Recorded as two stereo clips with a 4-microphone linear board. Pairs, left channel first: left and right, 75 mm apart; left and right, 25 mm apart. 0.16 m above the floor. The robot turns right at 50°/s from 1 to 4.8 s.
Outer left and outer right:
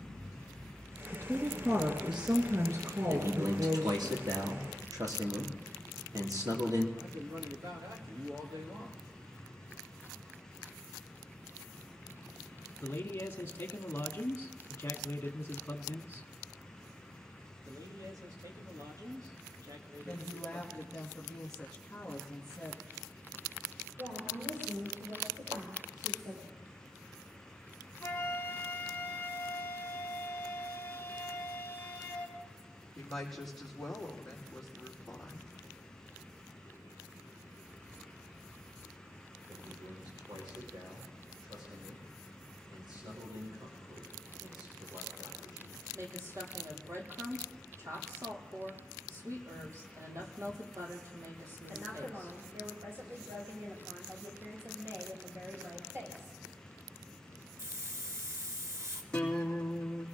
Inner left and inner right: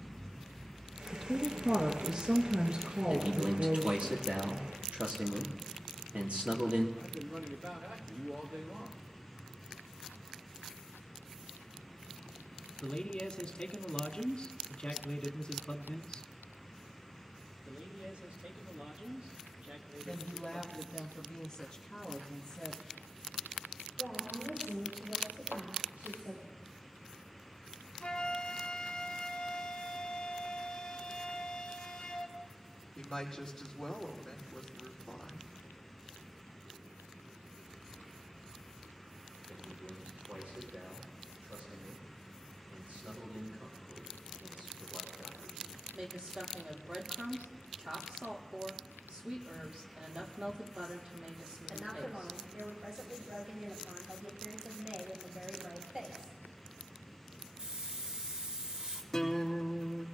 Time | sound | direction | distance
1.1 | a woman speaking | 145° left | 2.5 m
3.1 | a man speaking | 145° right | 3.5 m
7.0 | a man speaking | 65° right (ahead or behind) | 3.5 m
12.8 | a man speaking | 30° left (ahead or behind) | 1.2 m
17.6 | a man speaking | 55° right (ahead or behind) | 2.5 m
20.1 | a woman speaking | 5° left (ahead or behind) | 2.5 m
24.0 | a woman speaking | 75° right (ahead or behind) | 9 m
25.5 | a thud | 65° right (ahead or behind) | 2.0 m
28.0 | a flute | 25° left (ahead or behind) | 2.0 m
33.0 | a woman speaking | centre (ahead or behind) | 5 m
39.5 | a man speaking | 85° right | 8.5 m
45.9 | a woman speaking | 45° right (ahead or behind) | 5 m
51.7 | a woman speaking | 40° right (ahead or behind) | 6.5 m
57.6 | a hiss | 40° right (ahead or behind) | 1.6 m
59.1 | a guitar | 15° left (ahead or behind) | 3.5 m